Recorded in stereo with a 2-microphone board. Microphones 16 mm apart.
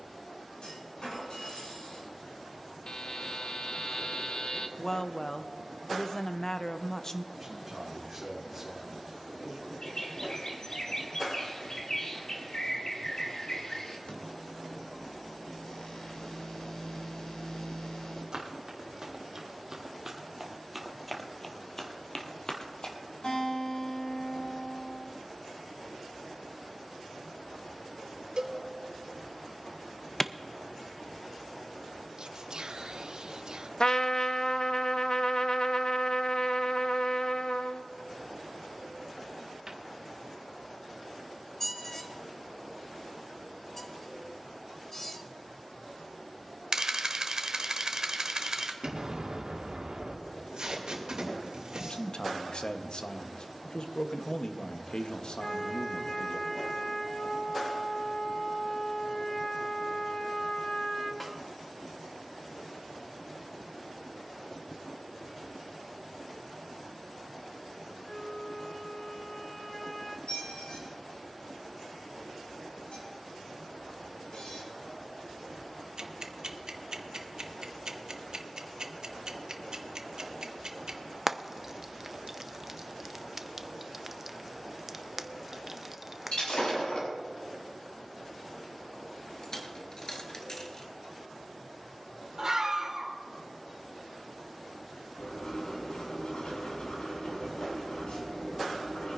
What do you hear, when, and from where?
0.6 s a clunk: 70° left (ahead or behind), 6.5 m
2.9 s a buzzer: 50° left (ahead or behind), 0.7 m
4.8 s a woman speaking: 35° left (ahead or behind), 0.6 m
7.3 s a man speaking: 10° right (ahead or behind), 2.5 m
9.8 s a bird: 45° left (ahead or behind), 1.4 m
14.1 s a microwave: 80° left, 2.5 m
18.3 s running footsteps: 50° right (ahead or behind), 2 m; by 22.9 s 45° left (ahead or behind), 1.4 m
23.2 s a guitar: 65° left (ahead or behind), 5.5 m
28.4 s a cowbell: 60° right (ahead or behind), 1.9 m
30.2 s a clap: 30° left (ahead or behind), 0.5 m
32.2 s whispering: 55° right (ahead or behind), 0.7 m
33.8 s a trumpet: 50° left (ahead or behind), 0.5 m
39.7 s a cupboard door: 25° right (ahead or behind), 1.3 m
41.6 s a squeak: 15° left (ahead or behind), 1.1 m
46.7 s a camera shutter: 50° right (ahead or behind), 1.0 m
48.8 s an explosion: 55° right (ahead or behind), 2 m
50.3 s tape being pulled: 60° right (ahead or behind), 2.5 m
51.8 s a man speaking: 65° left (ahead or behind), 0.9 m
55.4 s a trumpet: 55° left (ahead or behind), 3.5 m
61.2 s a snare drum: 10° left (ahead or behind), 1.4 m
68.0 s a flute: 25° left (ahead or behind), 1.0 m
70.3 s a squeak: 80° left, 4 m
76.0 s ticking: 45° right (ahead or behind), 0.9 m
81.3 s frying: 20° right (ahead or behind), 0.5 m
86.3 s breaking glass: 70° left (ahead or behind), 6 m
89.4 s a dropped coin: 35° left (ahead or behind), 1.3 m
92.4 s a scream: 40° right (ahead or behind), 2.5 m
95.2 s writing: 85° left, 3.5 m